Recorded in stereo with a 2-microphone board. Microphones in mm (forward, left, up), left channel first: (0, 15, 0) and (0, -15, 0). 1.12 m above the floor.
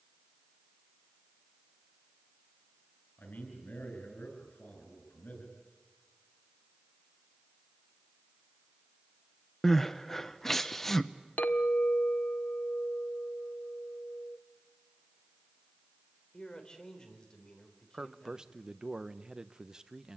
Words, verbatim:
I mean to marry her if her father will permit it. Here a change in his demeanor became Kirk burst through the door and headed for the street entrance.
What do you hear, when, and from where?
3.2 s a man speaking: 85° left, 8 m
9.6 s crying: 10° left (ahead or behind), 0.9 m
11.4 s a clink: 65° left (ahead or behind), 0.9 m
16.3 s a man speaking: 25° left (ahead or behind), 3.5 m
17.9 s a man speaking: 25° right (ahead or behind), 0.9 m